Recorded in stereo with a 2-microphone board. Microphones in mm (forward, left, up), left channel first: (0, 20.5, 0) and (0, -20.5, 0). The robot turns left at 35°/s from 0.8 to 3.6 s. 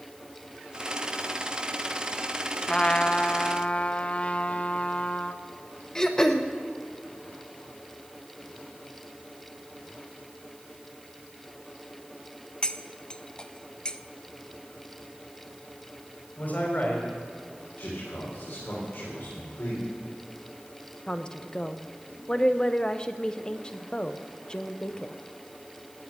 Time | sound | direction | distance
2.7 | a trumpet | 125° left | 0.6 m
6.0 | throat clearing | 15° left (ahead or behind) | 1.0 m
12.6 | cutlery clinking | 20° left (ahead or behind) | 0.6 m
16.4 | a man speaking | 40° left (ahead or behind) | 4 m
17.8 | a man speaking | 70° left (ahead or behind) | 5 m
21.1 | a woman speaking | 20° left (ahead or behind) | 0.9 m